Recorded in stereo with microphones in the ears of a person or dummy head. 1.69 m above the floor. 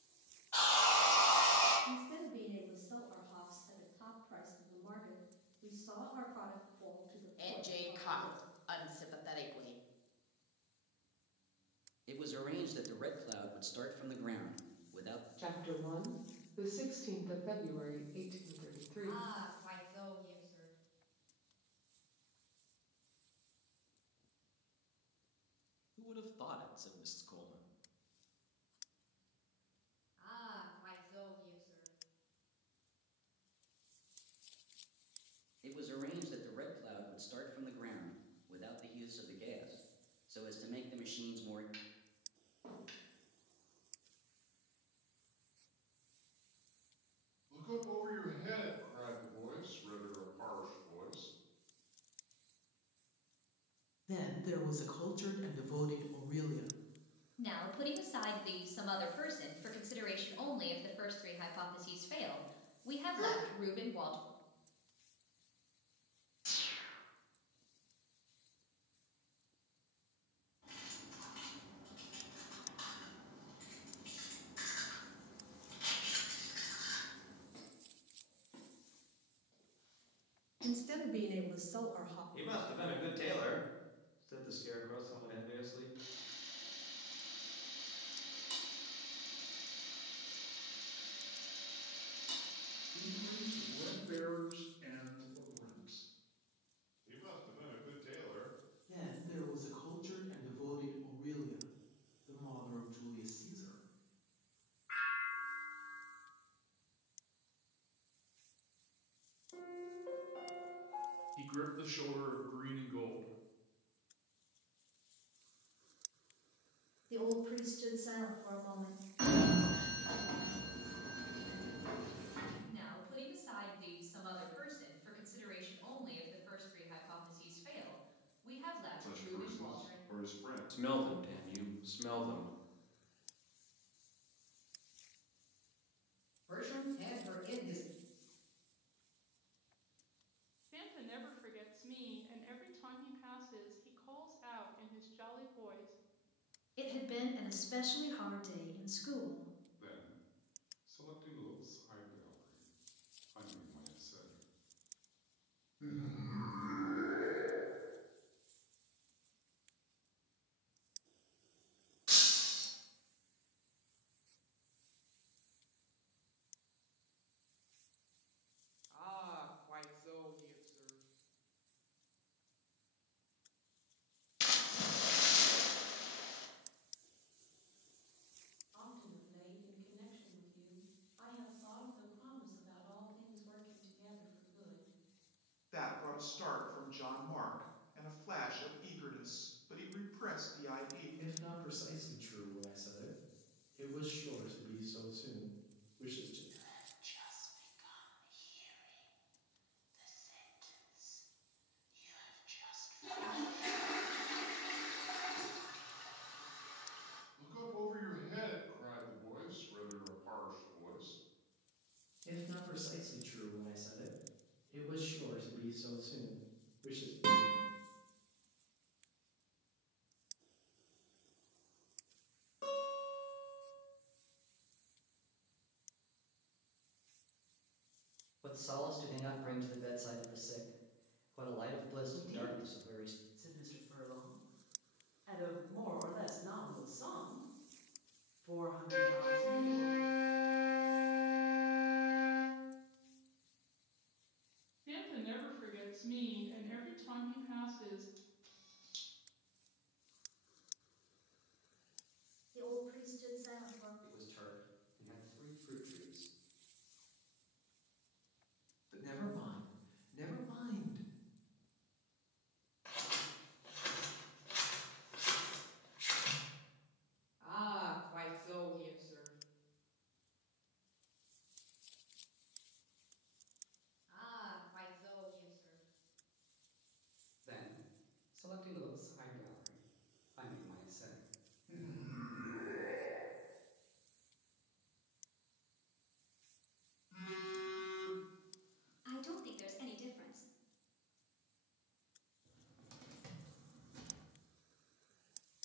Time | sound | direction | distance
0.5 | sawing | 15° left (ahead or behind) | 1.5 m
1.9 | a woman speaking | 75° right (ahead or behind) | 0.7 m
7.4 | a woman speaking | 80° left | 0.5 m
12.1 | a man speaking | 75° right (ahead or behind) | 0.5 m
15.4 | a woman speaking | 5° right (ahead or behind) | 0.9 m
19.0 | a woman speaking | 40° left (ahead or behind) | 1.4 m
26.0 | a man speaking | 65° left (ahead or behind) | 0.5 m
30.2 | a woman speaking | 80° right | 1.7 m
35.6 | a man speaking | 40° right (ahead or behind) | 0.6 m
41.7 | tapping | 45° right (ahead or behind) | 0.9 m
47.5 | a man speaking | 30° right (ahead or behind) | 1.9 m
54.1 | a woman speaking | 65° left (ahead or behind) | 0.6 m
57.4 | a woman speaking | 65° left (ahead or behind) | 0.5 m
63.2 | a gasp | 45° left (ahead or behind) | 1.2 m
66.5 | a whoosh | 60° left (ahead or behind) | 1.8 m
70.6 | cutlery clinking | 50° left (ahead or behind) | 1.7 m
77.5 | a squeak | 25° left (ahead or behind) | 1.0 m
80.6 | a woman speaking | 45° right (ahead or behind) | 0.5 m
82.3 | a man speaking | 65° left (ahead or behind) | 1.1 m
86.0 | a camera shutter | 65° right (ahead or behind) | 1.3 m
92.9 | a man speaking | 55° right (ahead or behind) | 1.1 m
97.0 | a man speaking | 40° right (ahead or behind) | 1.5 m
98.9 | a woman speaking | 55° left (ahead or behind) | 1.3 m
104.9 | a bell | 60° left (ahead or behind) | 1.8 m
109.5 | a piano | 25° left (ahead or behind) | 0.8 m
111.4 | a man speaking | 60° right (ahead or behind) | 0.9 m
117.1 | a woman speaking | 30° right (ahead or behind) | 0.9 m
119.2 | a sliding door | 60° right (ahead or behind) | 0.8 m
122.7 | a woman speaking | 75° right (ahead or behind) | 1.6 m
129.0 | a man speaking | 60° left (ahead or behind) | 1.1 m
130.7 | a man speaking | 60° left (ahead or behind) | 0.8 m
136.5 | a man speaking | 70° left (ahead or behind) | 1.6 m
140.7 | a woman speaking | 10° right (ahead or behind) | 0.5 m
146.8 | a woman speaking | 80° left | 0.8 m
149.8 | a man speaking | 60° left (ahead or behind) | 1.0 m
155.8 | laughter | 85° left | 1.0 m
162.1 | breaking glass | 20° right (ahead or behind) | 1.9 m
168.9 | a woman speaking | 50° right (ahead or behind) | 0.5 m
174.4 | a splash | 65° left (ahead or behind) | 0.5 m
178.7 | a woman speaking | 20° right (ahead or behind) | 2.0 m
185.7 | a man speaking | 50° left (ahead or behind) | 0.9 m
191.2 | a man speaking | 20° right (ahead or behind) | 1.6 m
196.5 | whispering | 65° right (ahead or behind) | 0.8 m
203.0 | a toilet flushing | 10° left (ahead or behind) | 0.8 m
207.4 | a man speaking | 40° right (ahead or behind) | 1.2 m
212.2 | a man speaking | 25° right (ahead or behind) | 1.2 m
217.2 | a guitar | 50° right (ahead or behind) | 0.6 m
222.6 | a guitar | 40° left (ahead or behind) | 0.8 m
228.4 | a man speaking | 10° left (ahead or behind) | 1.3 m
232.1 | a woman speaking | 80° right | 1.0 m
238.9 | a flute | 50° left (ahead or behind) | 0.5 m
244.9 | a woman speaking | 30° right (ahead or behind) | 1.9 m
248.2 | a camera shutter | 60° right (ahead or behind) | 0.7 m
252.5 | a woman speaking | 65° right (ahead or behind) | 1.2 m
254.0 | a man speaking | 30° left (ahead or behind) | 1.2 m
258.9 | a woman speaking | 80° left | 0.9 m
262.9 | scissors | 10° left (ahead or behind) | 0.6 m
267.4 | a woman speaking | 40° right (ahead or behind) | 1.8 m
274.1 | a woman speaking | 75° right (ahead or behind) | 1.8 m
277.4 | a man speaking | 25° right (ahead or behind) | 1.1 m
281.7 | laughter | 25° right (ahead or behind) | 1.2 m
287.1 | a phone buzzing | 70° left (ahead or behind) | 0.8 m
289.1 | a woman speaking | 60° left (ahead or behind) | 1.0 m
292.4 | a cupboard door | 50° right (ahead or behind) | 0.6 m